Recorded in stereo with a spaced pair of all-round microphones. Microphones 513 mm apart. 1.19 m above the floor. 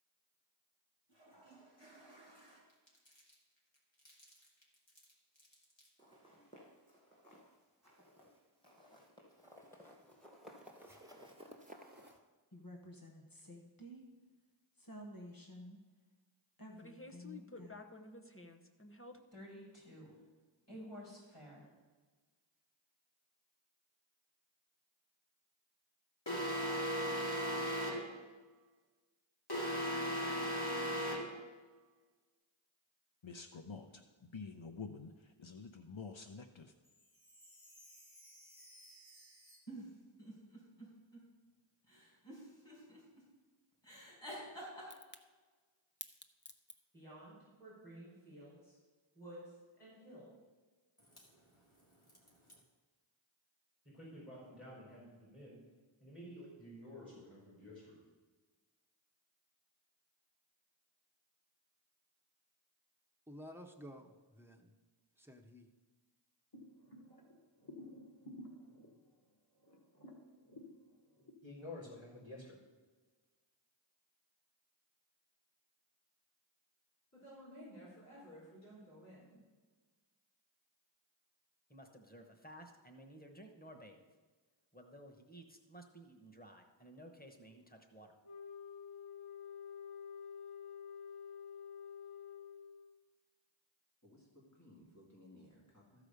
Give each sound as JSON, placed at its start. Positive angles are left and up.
{"t": 1.1, "sound": "a toilet flushing", "side_deg": 50, "distance_m": 4.0}
{"t": 2.7, "sound": "crumpling", "side_deg": 60, "distance_m": 2.5}
{"t": 6.0, "sound": "footsteps", "side_deg": 15, "distance_m": 4.5}
{"t": 12.5, "sound": "a woman speaking", "side_deg": 45, "distance_m": 1.1}
{"t": 16.8, "sound": "a woman speaking", "side_deg": 25, "distance_m": 0.9}
{"t": 19.3, "sound": "a woman speaking", "side_deg": 55, "distance_m": 5.0}
{"t": 26.3, "sound": "an alarm", "side_deg": 50, "distance_m": 2.0}
{"t": 33.2, "sound": "a man speaking", "side_deg": 65, "distance_m": 0.6}
{"t": 36.8, "sound": "a chime", "side_deg": 45, "distance_m": 2.5}
{"t": 39.7, "sound": "a giggle", "side_deg": 60, "distance_m": 4.5}
{"t": 44.9, "sound": "a crack", "side_deg": 25, "distance_m": 0.5}
{"t": 46.9, "sound": "a woman speaking", "side_deg": 20, "distance_m": 4.5}
{"t": 51.0, "sound": "a crack", "side_deg": 75, "distance_m": 2.0}
{"t": 53.9, "sound": "a man speaking", "side_deg": 25, "distance_m": 4.0}
{"t": 56.6, "sound": "a man speaking", "side_deg": 30, "distance_m": 5.5}
{"t": 63.3, "sound": "a man speaking", "side_deg": -5, "distance_m": 0.7}
{"t": 66.5, "sound": "boiling", "side_deg": 45, "distance_m": 1.6}
{"t": 71.4, "sound": "a man speaking", "side_deg": 60, "distance_m": 4.0}
{"t": 77.1, "sound": "a woman speaking", "side_deg": 30, "distance_m": 4.5}
{"t": 81.7, "sound": "a man speaking", "side_deg": 20, "distance_m": 1.1}
{"t": 88.2, "sound": "a flute", "side_deg": 80, "distance_m": 1.0}
{"t": 94.0, "sound": "a man speaking", "side_deg": 35, "distance_m": 2.0}